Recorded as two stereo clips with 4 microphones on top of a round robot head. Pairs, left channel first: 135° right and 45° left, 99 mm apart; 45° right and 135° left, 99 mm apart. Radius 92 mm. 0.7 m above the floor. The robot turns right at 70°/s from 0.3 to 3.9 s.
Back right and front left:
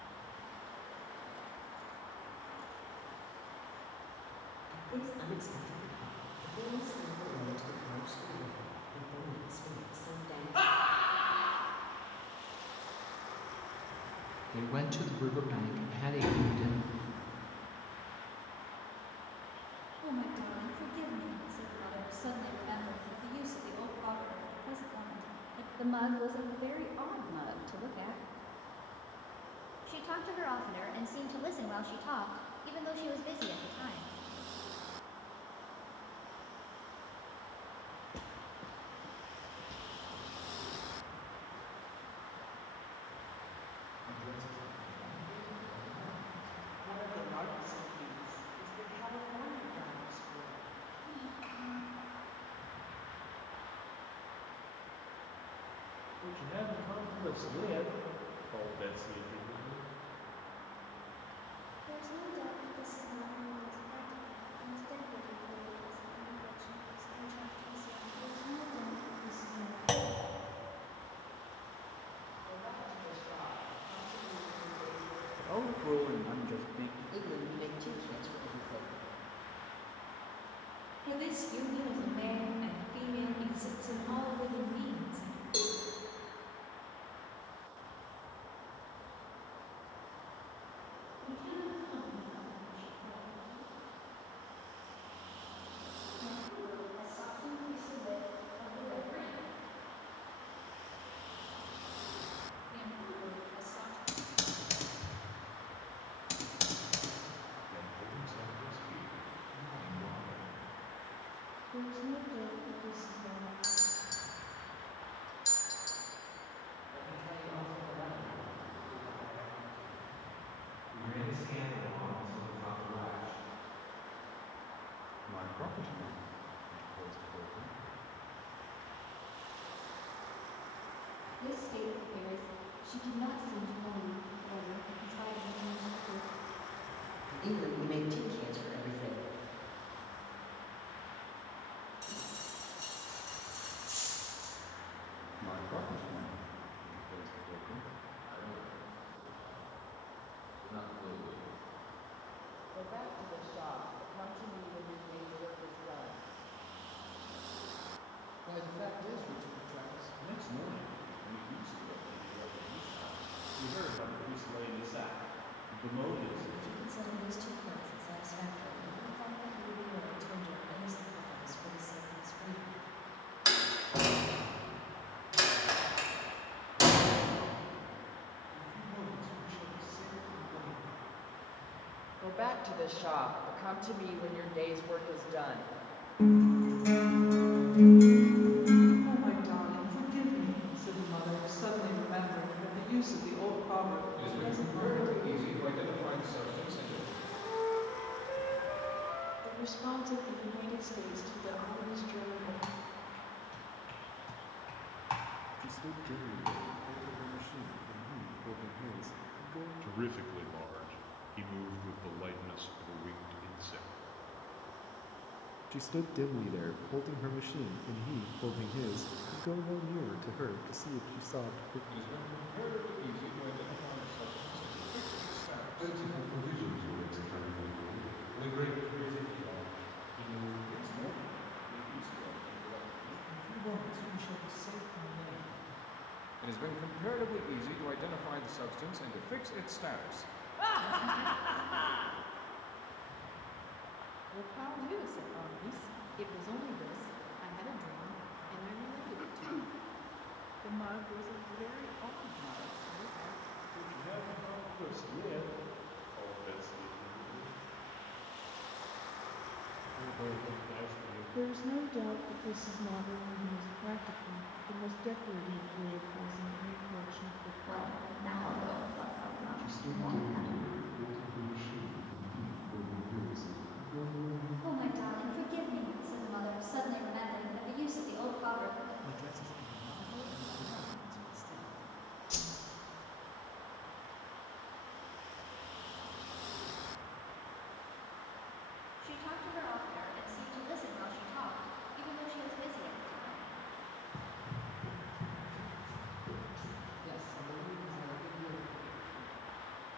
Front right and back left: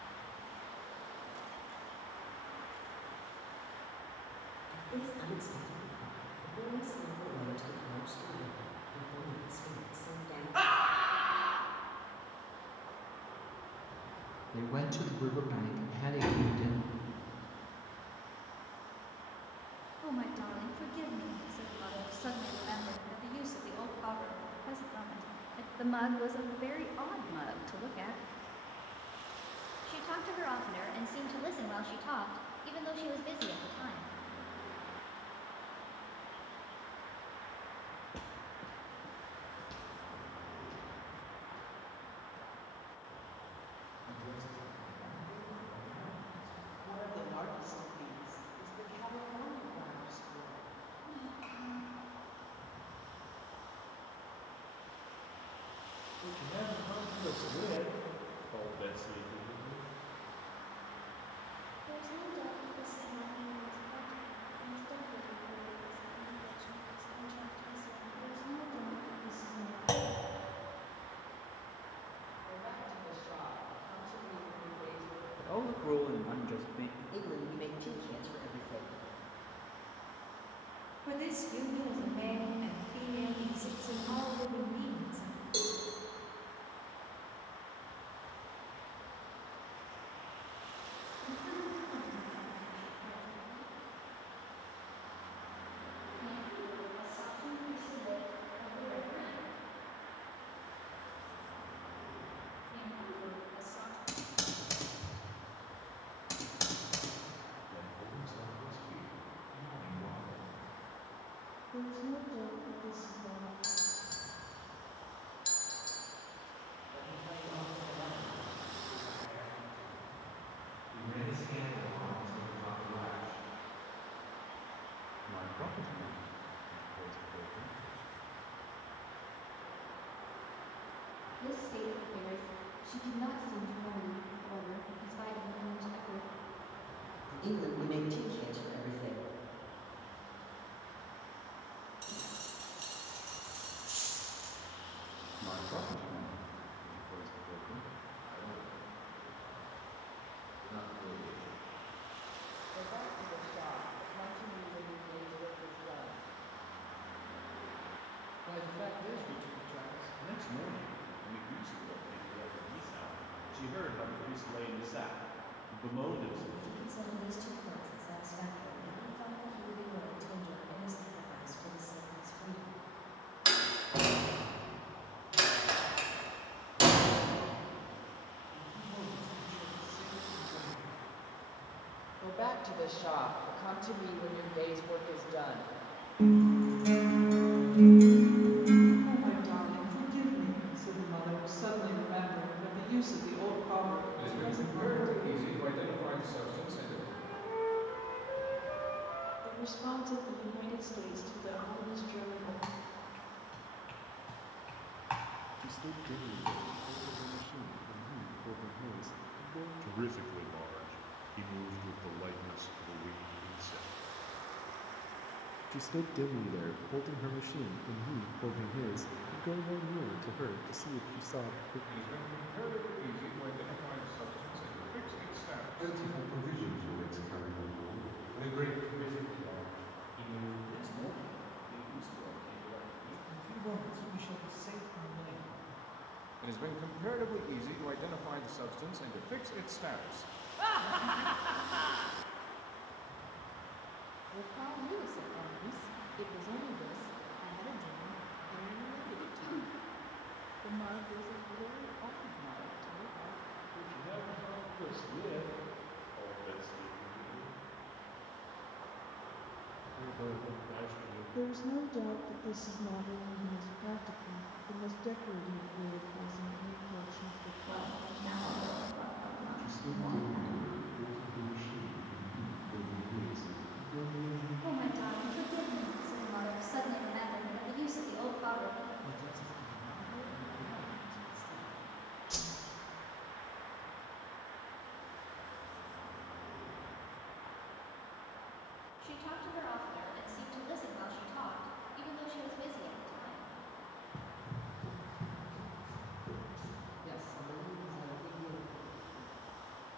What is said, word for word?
This unexpected reply, the boys slunk away to the couch to the window, and Bernie's spirits sank down. They went to the riverbank, panicking again. "Oh, my darling, forgive me," said Mother, suddenly remembering that the use of the old proverb at the present moment had... The mug was a very odd mug to look at. She talked to her oftener and seemed to listen while she talked, even though she was busy at the time. One of the largest of these is the California Grammar School. We can hardly slip, called Bessie indignantly. There's no doubt this is not only most practical, but the most decorative way to use the English dictionaries, I trust you say. There's no doubt that this is not... Go back to the shop. I'll come to you with your day's work. But all look rolling, I'm just making... England, we make two kits for every plate. For this union of the male and female exists in all living beings. Lieutenant Huntington, you should probably... Vancouver has sought to increase the width of the Red River. Vancouver has sought to... Then pulled himself to his feet, yawning widely. There's no doubt that this is not... Let me tell you all about it, Mom. This is a higher altitude. He ran his hand down until he caught the latch. My property, Mom, interposed the broker. This state of affairs she did not seem to remedy, however, in spite of her utmost effort. In England, we make two kits for every flavor. My property, Mom, interposed the broker. Ireland, you replied. Do not feel guilty. Go back to the shop. I'll come to you when your day's work is done. Why, the fact is, returned Travis, the next morning, only weeks ago at the Upper East Side, she heard how the priest lay in the sack and bemoaned himself. If you can settle these two points in satisfactorily, he thought that he would be willing to endure any sacrifice for the sake of his freedom. In a few moments, we shall be sailing away. Go back to the shop. I'll come to me when your day's work is done. "Oh, my darling, forgive me," said the mother, suddenly remembering that the use of the old proverb at the present moment... It is perfectly easy to identify the substance and it... The response of the United States to the ominous German... He stood dignantly in front of the machine, and he, holding his, worked terrifically large. He moved with the lightness of a winged insect. She stood dimly there, holding her machine, and he, holding his, could go no nearer to her to see if she sobbed quickly. It has been comparatively easy to identify the substance and to fix its status. Plentiful provisions were mixed carried on board, and a grape terrifically large. He moved the next morning, only weeks ago at the anchor up the east. In a few moments we shall be safe on the lane. It has been comparatively easy to identify the substance and to fix its status. "Well, Carl knew," said Barnabas. "It was only this. I had a dream, and I related it to you." The mug was a very odd mug to look at. "But you haven't harmed us yet," called Bessie indignantly. Arabella looked bashfully at her. "There's no doubt that this is not only the most practical, but the most decorative way of housing any collection of book products." She stood dimly there, holding her machine, and he, holding his, could go no nearer. "Oh, my darling, forgive me," said the mother, suddenly remembering that the use of the old proverb at the... My dress is either Navajo or Wyoming, as you would say. She talked to her oftener and seemed to listen while she talked, even though she was busy at the time. "Yes, and the loom has had a good deal of work."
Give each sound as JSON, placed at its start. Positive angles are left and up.
{"t": 4.7, "sound": "a woman speaking", "azimuth_deg": -80, "distance_m": 3.0}
{"t": 10.5, "sound": "a scream", "azimuth_deg": -145, "distance_m": 1.2}
{"t": 14.5, "sound": "a woman speaking", "azimuth_deg": -50, "distance_m": 1.0}
{"t": 16.2, "sound": "a door slam", "azimuth_deg": 40, "distance_m": 3.0}
{"t": 20.0, "sound": "a woman speaking", "azimuth_deg": 35, "distance_m": 1.2}
{"t": 25.8, "sound": "a woman speaking", "azimuth_deg": 35, "distance_m": 0.8}
{"t": 29.9, "sound": "a woman speaking", "azimuth_deg": -110, "distance_m": 0.7}
{"t": 33.4, "sound": "a thud", "azimuth_deg": 105, "distance_m": 0.6}
{"t": 38.1, "sound": "footsteps", "azimuth_deg": -75, "distance_m": 0.9}
{"t": 44.0, "sound": "a man speaking", "azimuth_deg": -70, "distance_m": 2.5}
{"t": 46.8, "sound": "a woman speaking", "azimuth_deg": -25, "distance_m": 1.6}
{"t": 51.0, "sound": "a child speaking", "azimuth_deg": -60, "distance_m": 2.5}
{"t": 56.2, "sound": "a man speaking", "azimuth_deg": -25, "distance_m": 0.9}
{"t": 61.9, "sound": "a woman speaking", "azimuth_deg": 105, "distance_m": 1.5}
{"t": 68.2, "sound": "a woman speaking", "azimuth_deg": -95, "distance_m": 2.0}
{"t": 69.9, "sound": "a clunk", "azimuth_deg": -45, "distance_m": 0.8}
{"t": 72.5, "sound": "a woman speaking", "azimuth_deg": 90, "distance_m": 2.5}
{"t": 75.4, "sound": "a man speaking", "azimuth_deg": -5, "distance_m": 0.8}
{"t": 77.0, "sound": "a man speaking", "azimuth_deg": 20, "distance_m": 1.2}
{"t": 81.1, "sound": "a woman speaking", "azimuth_deg": 70, "distance_m": 1.6}
{"t": 85.5, "sound": "a cowbell", "azimuth_deg": 120, "distance_m": 1.7}
{"t": 91.2, "sound": "a woman speaking", "azimuth_deg": 55, "distance_m": 2.5}
{"t": 96.2, "sound": "a woman speaking", "azimuth_deg": 125, "distance_m": 3.5}
{"t": 102.7, "sound": "a woman speaking", "azimuth_deg": -55, "distance_m": 2.5}
{"t": 104.1, "sound": "typing on a keyboard", "azimuth_deg": -110, "distance_m": 0.7}
{"t": 107.7, "sound": "a man speaking", "azimuth_deg": -25, "distance_m": 2.5}
{"t": 111.7, "sound": "a woman speaking", "azimuth_deg": 10, "distance_m": 1.0}
{"t": 113.6, "sound": "a bell", "azimuth_deg": -80, "distance_m": 1.1}
{"t": 116.9, "sound": "a man speaking", "azimuth_deg": 95, "distance_m": 1.8}
{"t": 120.9, "sound": "a man speaking", "azimuth_deg": 100, "distance_m": 2.5}
{"t": 125.3, "sound": "a man speaking", "azimuth_deg": 125, "distance_m": 1.1}
{"t": 131.4, "sound": "a woman speaking", "azimuth_deg": -95, "distance_m": 1.2}
{"t": 137.3, "sound": "a man speaking", "azimuth_deg": 135, "distance_m": 2.5}
{"t": 142.0, "sound": "a dropped coin", "azimuth_deg": 105, "distance_m": 1.7}
{"t": 145.4, "sound": "a man speaking", "azimuth_deg": -130, "distance_m": 0.9}
{"t": 148.2, "sound": "a man speaking", "azimuth_deg": 85, "distance_m": 3.0}
{"t": 152.7, "sound": "a woman speaking", "azimuth_deg": 115, "distance_m": 0.8}
{"t": 158.5, "sound": "a man speaking", "azimuth_deg": 65, "distance_m": 1.0}
{"t": 160.2, "sound": "a man speaking", "azimuth_deg": 45, "distance_m": 1.0}
{"t": 166.5, "sound": "a woman speaking", "azimuth_deg": -45, "distance_m": 2.5}
{"t": 173.4, "sound": "a door slam", "azimuth_deg": 95, "distance_m": 1.5}
{"t": 178.5, "sound": "a man speaking", "azimuth_deg": 70, "distance_m": 1.9}
{"t": 182.2, "sound": "a woman speaking", "azimuth_deg": -30, "distance_m": 0.9}
{"t": 186.2, "sound": "a guitar", "azimuth_deg": 160, "distance_m": 1.2}
{"t": 189.1, "sound": "a woman speaking", "azimuth_deg": 155, "distance_m": 1.3}
{"t": 194.2, "sound": "a man speaking", "azimuth_deg": 75, "distance_m": 3.5}
{"t": 197.1, "sound": "a flute", "azimuth_deg": -40, "distance_m": 3.0}
{"t": 199.4, "sound": "a woman speaking", "azimuth_deg": -90, "distance_m": 1.4}
{"t": 202.6, "sound": "typing on a keyboard", "azimuth_deg": 60, "distance_m": 0.6}
{"t": 205.6, "sound": "a man speaking", "azimuth_deg": 105, "distance_m": 0.7}
{"t": 209.8, "sound": "a man speaking", "azimuth_deg": 110, "distance_m": 0.7}
{"t": 215.7, "sound": "a man speaking", "azimuth_deg": -85, "distance_m": 0.5}
{"t": 221.9, "sound": "a man speaking", "azimuth_deg": -155, "distance_m": 1.1}
{"t": 225.8, "sound": "a man speaking", "azimuth_deg": 75, "distance_m": 2.0}
{"t": 228.8, "sound": "a man speaking", "azimuth_deg": 85, "distance_m": 3.0}
{"t": 230.6, "sound": "a man speaking", "azimuth_deg": -60, "distance_m": 2.5}
{"t": 233.3, "sound": "a man speaking", "azimuth_deg": -170, "distance_m": 1.4}
{"t": 236.4, "sound": "a man speaking", "azimuth_deg": 180, "distance_m": 0.7}
{"t": 240.6, "sound": "laughter", "azimuth_deg": -175, "distance_m": 0.8}
{"t": 244.3, "sound": "a woman speaking", "azimuth_deg": 125, "distance_m": 0.9}
{"t": 249.2, "sound": "throat clearing", "azimuth_deg": -55, "distance_m": 0.5}
{"t": 250.6, "sound": "a woman speaking", "azimuth_deg": 130, "distance_m": 0.8}
{"t": 253.8, "sound": "a man speaking", "azimuth_deg": -75, "distance_m": 1.4}
{"t": 260.0, "sound": "a man speaking", "azimuth_deg": 145, "distance_m": 0.9}
{"t": 261.4, "sound": "a woman speaking", "azimuth_deg": -30, "distance_m": 0.5}
{"t": 267.7, "sound": "a woman speaking", "azimuth_deg": 120, "distance_m": 2.0}
{"t": 269.6, "sound": "a man speaking", "azimuth_deg": 70, "distance_m": 2.0}
{"t": 274.6, "sound": "a woman speaking", "azimuth_deg": 85, "distance_m": 1.8}
{"t": 279.0, "sound": "a man speaking", "azimuth_deg": -40, "distance_m": 1.2}
{"t": 282.3, "sound": "a whoosh", "azimuth_deg": -140, "distance_m": 0.7}
{"t": 289.0, "sound": "a woman speaking", "azimuth_deg": -20, "distance_m": 2.0}
{"t": 294.1, "sound": "running footsteps", "azimuth_deg": 10, "distance_m": 0.9}
{"t": 297.0, "sound": "a man speaking", "azimuth_deg": -105, "distance_m": 1.3}